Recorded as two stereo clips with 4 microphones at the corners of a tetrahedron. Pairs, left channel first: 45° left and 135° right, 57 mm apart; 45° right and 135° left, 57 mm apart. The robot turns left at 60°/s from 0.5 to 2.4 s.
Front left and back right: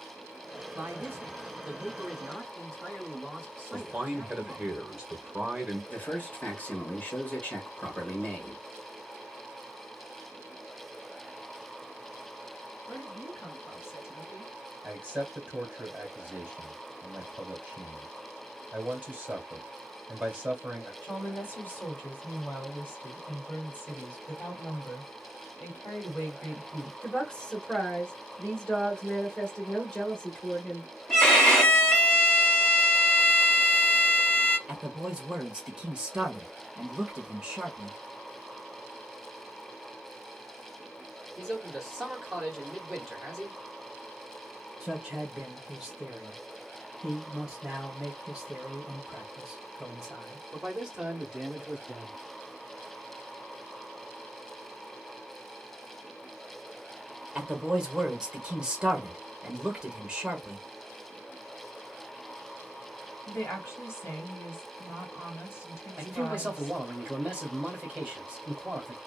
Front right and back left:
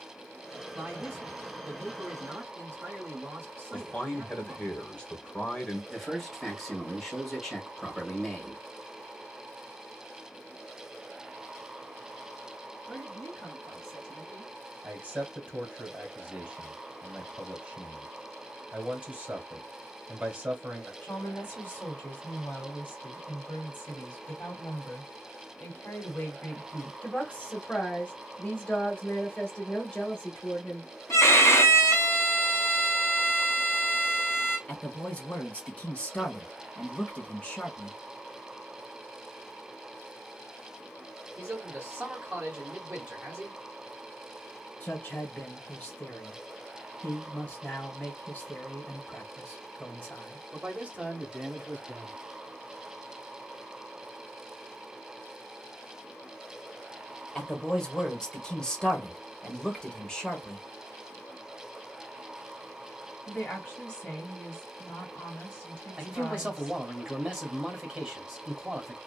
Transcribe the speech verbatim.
By this, the paper is not entirely lost sight. The fine head of hairs, the pride and... The first facsimile shows a check properly made. Where did you come from, Sir Timothy? I accept the torture of accusation and my public shame. I want to suffer, and by suffering... Shalmaneser's soldiers meanwhile wasted and burned cities without number, and carried away great booty. To Buck's surprise, these dogs manifested no jealousy toward him. At the boy's words, the king started and looked at him sharply. He's opened a summer cottage in midwinter, has he? Such had been his theory. He must now make his theory and practice coincide. But by this time, the damage was done. At the boy's words, the king started and looked at him sharply. Did they actually say he is not honest and takes I can feel myself wallowing into a mess of modifications and qualifications.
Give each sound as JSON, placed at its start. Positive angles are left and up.
{"t": 0.7, "sound": "a man speaking", "azimuth_deg": -145, "distance_m": 1.1}
{"t": 3.7, "sound": "a man speaking", "azimuth_deg": -85, "distance_m": 0.9}
{"t": 5.9, "sound": "a man speaking", "azimuth_deg": 35, "distance_m": 1.2}
{"t": 12.9, "sound": "a woman speaking", "azimuth_deg": 45, "distance_m": 1.9}
{"t": 14.8, "sound": "a man speaking", "azimuth_deg": -175, "distance_m": 1.2}
{"t": 21.0, "sound": "a woman speaking", "azimuth_deg": 0, "distance_m": 1.6}
{"t": 27.0, "sound": "a woman speaking", "azimuth_deg": -5, "distance_m": 1.0}
{"t": 31.1, "sound": "a violin", "azimuth_deg": -20, "distance_m": 1.4}
{"t": 34.7, "sound": "a man speaking", "azimuth_deg": -80, "distance_m": 1.3}
{"t": 41.4, "sound": "a man speaking", "azimuth_deg": 140, "distance_m": 1.2}
{"t": 44.8, "sound": "a man speaking", "azimuth_deg": -70, "distance_m": 1.0}
{"t": 50.5, "sound": "a man speaking", "azimuth_deg": 165, "distance_m": 0.9}
{"t": 57.4, "sound": "a man speaking", "azimuth_deg": -90, "distance_m": 0.9}
{"t": 63.3, "sound": "a woman speaking", "azimuth_deg": 25, "distance_m": 1.8}
{"t": 66.0, "sound": "a man speaking", "azimuth_deg": 180, "distance_m": 1.5}